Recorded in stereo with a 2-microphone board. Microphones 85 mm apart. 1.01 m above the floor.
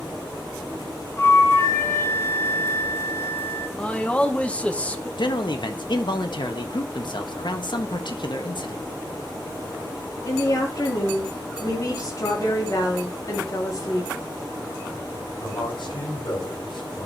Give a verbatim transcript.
I always suspect general events involuntarily group themselves around some particular insect. In the afternoon, we reached Strawberry Valley and fell asleep. The Hogsmeade Brothers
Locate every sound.
1.2 s a flute: 30° left (ahead or behind), 1.2 m
3.8 s a man speaking: 15° left (ahead or behind), 0.9 m
5.2 s a man speaking: 70° left (ahead or behind), 1.0 m
10.2 s a woman speaking: 45° left (ahead or behind), 2 m
15.3 s a man speaking: 70° left (ahead or behind), 5.5 m